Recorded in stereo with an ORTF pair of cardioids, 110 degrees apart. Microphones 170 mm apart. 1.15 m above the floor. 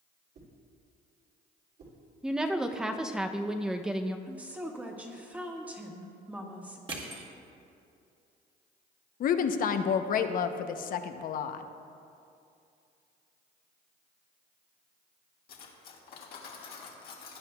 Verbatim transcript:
You never look half as happy when you're getting your. I'm so glad you found him, Mamas. Rubinstein bore great love for this second ballade.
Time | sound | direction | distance
0.3 | a whoosh | 55° right | 2.5 m
2.2 | a woman speaking | 5° right | 0.6 m
4.3 | a woman speaking | 10° right | 1.5 m
6.9 | crushing | 30° right | 2.0 m
9.2 | a woman speaking | 60° left | 0.7 m
15.5 | cutlery clinking | 60° left | 1.6 m